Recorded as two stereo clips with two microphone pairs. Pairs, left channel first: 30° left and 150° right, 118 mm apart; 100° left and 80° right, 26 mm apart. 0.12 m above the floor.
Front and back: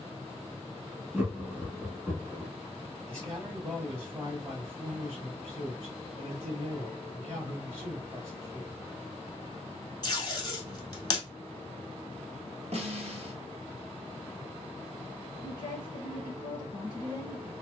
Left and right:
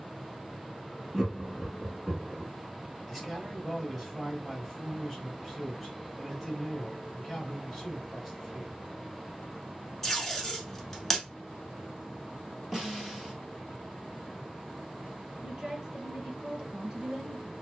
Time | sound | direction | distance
1.1 | laughter | 160° left | 1.0 m
3.1 | a man speaking | 150° right | 1.8 m
10.0 | tape being pulled | 25° left | 0.8 m
12.7 | a snare drum | 165° right | 1.2 m
15.4 | a woman speaking | 10° right | 1.2 m